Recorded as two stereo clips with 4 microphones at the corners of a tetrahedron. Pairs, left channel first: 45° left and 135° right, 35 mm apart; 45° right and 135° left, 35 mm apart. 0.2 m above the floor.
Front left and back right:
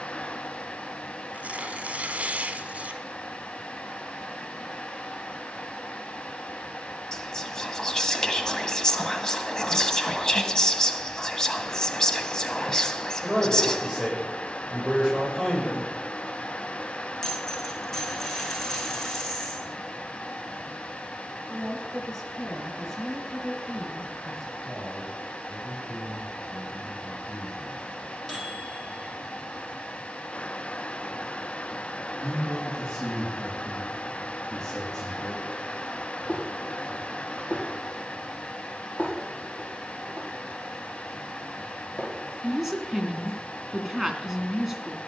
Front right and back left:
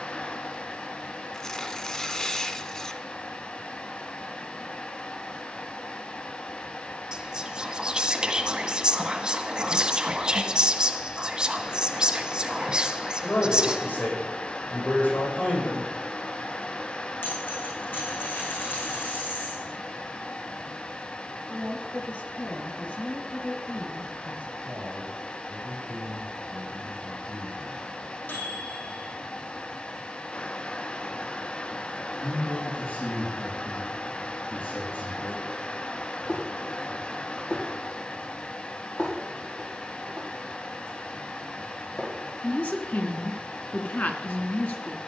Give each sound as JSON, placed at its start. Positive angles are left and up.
{"t": 1.3, "sound": "tearing paper", "azimuth_deg": -105, "distance_m": 1.0}
{"t": 7.1, "sound": "whispering", "azimuth_deg": 100, "distance_m": 1.2}
{"t": 13.2, "sound": "a man speaking", "azimuth_deg": -60, "distance_m": 8.0}
{"t": 17.2, "sound": "a dropped coin", "azimuth_deg": -35, "distance_m": 6.0}
{"t": 21.5, "sound": "a woman speaking", "azimuth_deg": -35, "distance_m": 4.0}
{"t": 24.6, "sound": "a man speaking", "azimuth_deg": 110, "distance_m": 4.0}
{"t": 28.3, "sound": "a microwave", "azimuth_deg": -45, "distance_m": 5.0}
{"t": 32.2, "sound": "a man speaking", "azimuth_deg": -30, "distance_m": 6.5}
{"t": 36.3, "sound": "dishes clattering", "azimuth_deg": 0, "distance_m": 4.5}
{"t": 42.4, "sound": "a woman speaking", "azimuth_deg": -55, "distance_m": 2.0}